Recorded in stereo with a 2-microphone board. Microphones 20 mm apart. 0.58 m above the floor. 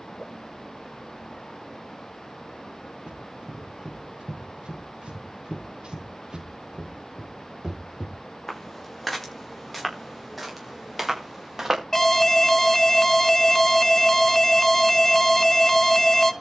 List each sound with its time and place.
0.2 s a pop: 10° left (ahead or behind), 8 m
3.1 s running footsteps: 65° right (ahead or behind), 5 m; by 8.2 s 25° right (ahead or behind), 5 m
8.5 s footsteps: 15° left (ahead or behind), 8.5 m; by 11.8 s 15° right (ahead or behind), 7 m
11.9 s an alarm: 15° left (ahead or behind), 1.3 m